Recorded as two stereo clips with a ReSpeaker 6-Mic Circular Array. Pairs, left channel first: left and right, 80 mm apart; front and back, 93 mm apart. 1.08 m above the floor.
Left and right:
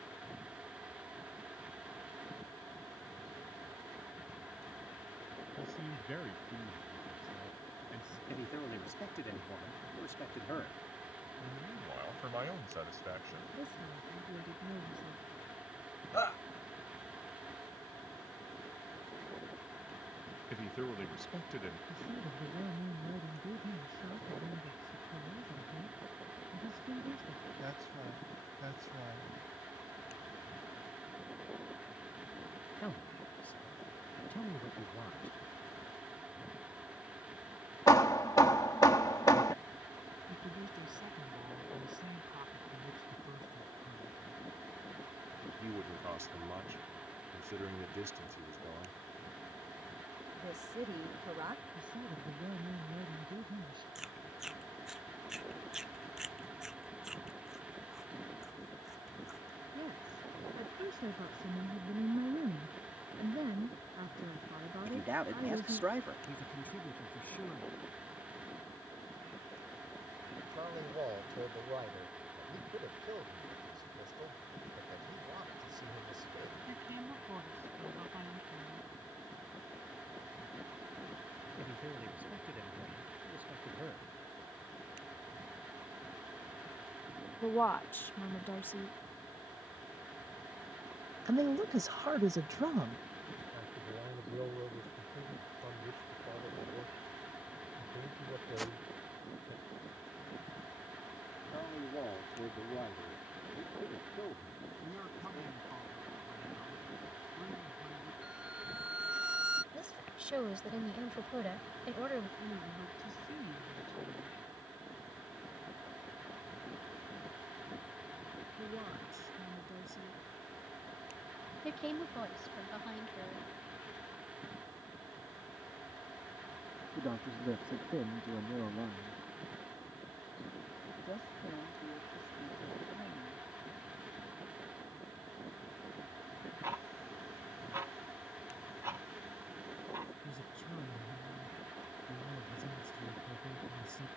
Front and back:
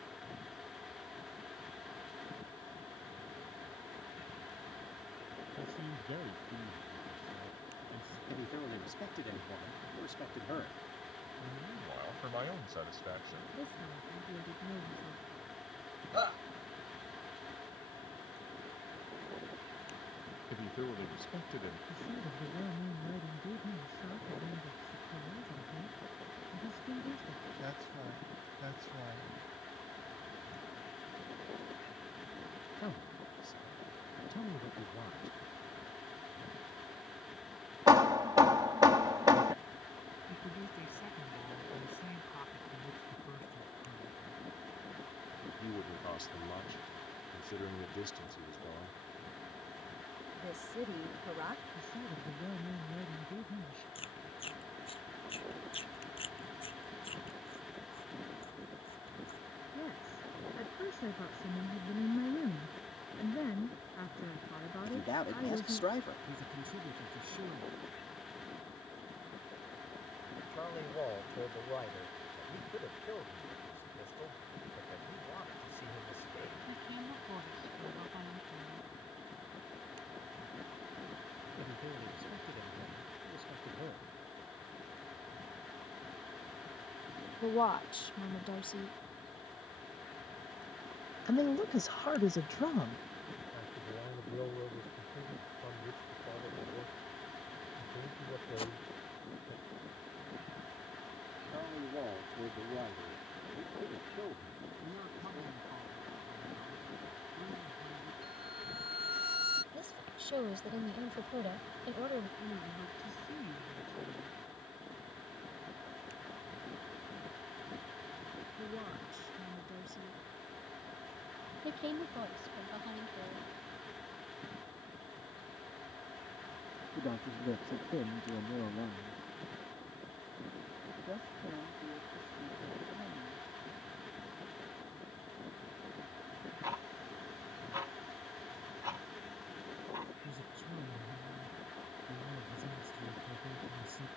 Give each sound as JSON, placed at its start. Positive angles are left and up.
{"t": 5.6, "sound": "a man speaking", "azimuth_deg": 175}
{"t": 8.3, "sound": "a man speaking", "azimuth_deg": 40}
{"t": 11.4, "sound": "a man speaking", "azimuth_deg": -140}
{"t": 13.5, "sound": "a woman speaking", "azimuth_deg": -75}
{"t": 16.1, "sound": "a shout", "azimuth_deg": 145}
{"t": 20.5, "sound": "a man speaking", "azimuth_deg": 5}
{"t": 21.9, "sound": "a woman speaking", "azimuth_deg": -60}
{"t": 27.6, "sound": "a man speaking", "azimuth_deg": -130}
{"t": 32.8, "sound": "a man speaking", "azimuth_deg": 25}
{"t": 37.9, "sound": "hammering", "azimuth_deg": 130}
{"t": 40.3, "sound": "a man speaking", "azimuth_deg": -65}
{"t": 45.6, "sound": "a man speaking", "azimuth_deg": -35}
{"t": 50.4, "sound": "a woman speaking", "azimuth_deg": -125}
{"t": 51.8, "sound": "a woman speaking", "azimuth_deg": -80}
{"t": 54.0, "sound": "chewing", "azimuth_deg": -5}
{"t": 59.8, "sound": "a woman speaking", "azimuth_deg": -60}
{"t": 64.8, "sound": "a man speaking", "azimuth_deg": -25}
{"t": 66.3, "sound": "a man speaking", "azimuth_deg": 160}
{"t": 70.5, "sound": "a man speaking", "azimuth_deg": -65}
{"t": 76.7, "sound": "a woman speaking", "azimuth_deg": -145}
{"t": 81.6, "sound": "a man speaking", "azimuth_deg": -160}
{"t": 87.4, "sound": "a woman speaking", "azimuth_deg": 25}
{"t": 91.2, "sound": "a woman speaking", "azimuth_deg": -50}
{"t": 93.5, "sound": "a man speaking", "azimuth_deg": -50}
{"t": 98.6, "sound": "a whoosh", "azimuth_deg": 0}
{"t": 101.5, "sound": "a man speaking", "azimuth_deg": 135}
{"t": 104.8, "sound": "a man speaking", "azimuth_deg": -165}
{"t": 108.2, "sound": "a violin", "azimuth_deg": -165}
{"t": 109.7, "sound": "a woman speaking", "azimuth_deg": -165}
{"t": 112.4, "sound": "a woman speaking", "azimuth_deg": -55}
{"t": 118.6, "sound": "a woman speaking", "azimuth_deg": -135}
{"t": 121.6, "sound": "a woman speaking", "azimuth_deg": 170}
{"t": 127.0, "sound": "a man speaking", "azimuth_deg": -20}
{"t": 131.0, "sound": "a woman speaking", "azimuth_deg": 110}
{"t": 136.6, "sound": "ticking", "azimuth_deg": -135}
{"t": 140.2, "sound": "a woman speaking", "azimuth_deg": 165}